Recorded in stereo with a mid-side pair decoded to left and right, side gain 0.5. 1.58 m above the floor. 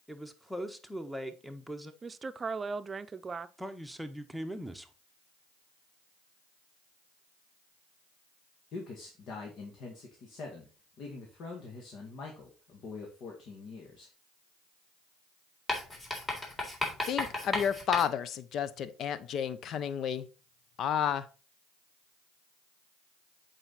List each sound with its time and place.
0.1 s a woman speaking: straight ahead, 1.2 m
2.0 s a woman speaking: 30° right, 0.7 m
3.6 s a man speaking: 5° right, 1.0 m
8.7 s a man speaking: 60° left, 2 m
15.7 s writing: 25° left, 3.5 m
17.1 s a woman speaking: 60° left, 0.7 m